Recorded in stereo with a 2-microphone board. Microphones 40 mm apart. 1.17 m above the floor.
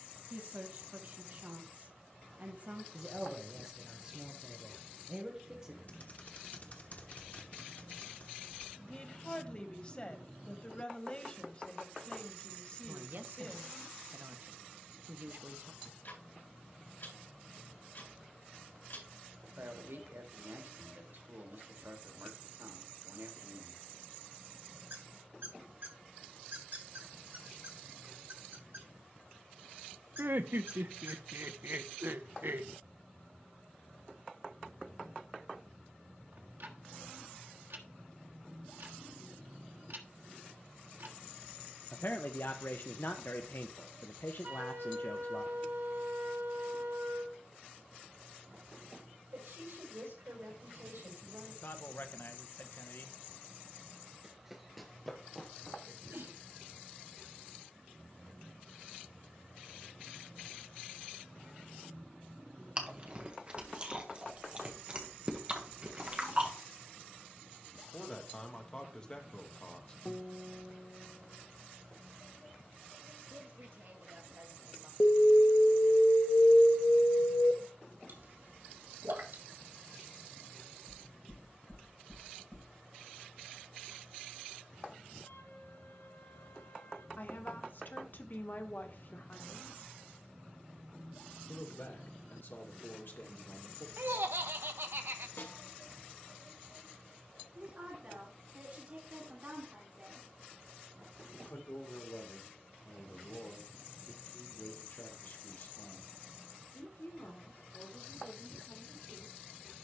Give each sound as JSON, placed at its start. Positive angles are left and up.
{"t": 0.3, "sound": "a woman speaking", "side_deg": -45, "distance_m": 1.4}
{"t": 2.9, "sound": "a man speaking", "side_deg": -20, "distance_m": 1.2}
{"t": 5.9, "sound": "typing on a keyboard", "side_deg": 40, "distance_m": 1.1}
{"t": 8.8, "sound": "a woman speaking", "side_deg": 30, "distance_m": 1.1}
{"t": 12.8, "sound": "a woman speaking", "side_deg": -60, "distance_m": 1.0}
{"t": 15.8, "sound": "ticking", "side_deg": 55, "distance_m": 4.0}
{"t": 19.6, "sound": "a man speaking", "side_deg": -70, "distance_m": 1.7}
{"t": 24.9, "sound": "a squeak", "side_deg": -60, "distance_m": 1.2}
{"t": 30.2, "sound": "laughter", "side_deg": -65, "distance_m": 0.6}
{"t": 36.3, "sound": "ticking", "side_deg": -80, "distance_m": 1.4}
{"t": 41.9, "sound": "a man speaking", "side_deg": 65, "distance_m": 0.7}
{"t": 44.4, "sound": "a flute", "side_deg": -65, "distance_m": 1.5}
{"t": 49.3, "sound": "a woman speaking", "side_deg": -85, "distance_m": 5.0}
{"t": 51.6, "sound": "a man speaking", "side_deg": 65, "distance_m": 0.9}
{"t": 54.2, "sound": "running footsteps", "side_deg": -15, "distance_m": 1.1}
{"t": 55.9, "sound": "a sneeze", "side_deg": -80, "distance_m": 5.0}
{"t": 62.8, "sound": "chewing", "side_deg": -30, "distance_m": 1.3}
{"t": 67.9, "sound": "a man speaking", "side_deg": 20, "distance_m": 1.5}
{"t": 70.0, "sound": "a guitar", "side_deg": 25, "distance_m": 0.9}
{"t": 73.3, "sound": "a woman speaking", "side_deg": -70, "distance_m": 2.0}
{"t": 75.0, "sound": "an alarm", "side_deg": 70, "distance_m": 0.9}
{"t": 78.1, "sound": "a pop", "side_deg": -70, "distance_m": 2.5}
{"t": 80.9, "sound": "knocking", "side_deg": 70, "distance_m": 4.0}
{"t": 85.2, "sound": "a flute", "side_deg": 75, "distance_m": 5.0}
{"t": 87.2, "sound": "a woman speaking", "side_deg": 55, "distance_m": 1.2}
{"t": 91.5, "sound": "a man speaking", "side_deg": 65, "distance_m": 1.7}
{"t": 94.0, "sound": "laughter", "side_deg": -75, "distance_m": 1.0}
{"t": 95.4, "sound": "a snare drum", "side_deg": 70, "distance_m": 1.7}
{"t": 97.5, "sound": "a woman speaking", "side_deg": -40, "distance_m": 3.0}
{"t": 101.3, "sound": "a man speaking", "side_deg": 70, "distance_m": 1.7}
{"t": 106.7, "sound": "a woman speaking", "side_deg": 75, "distance_m": 3.0}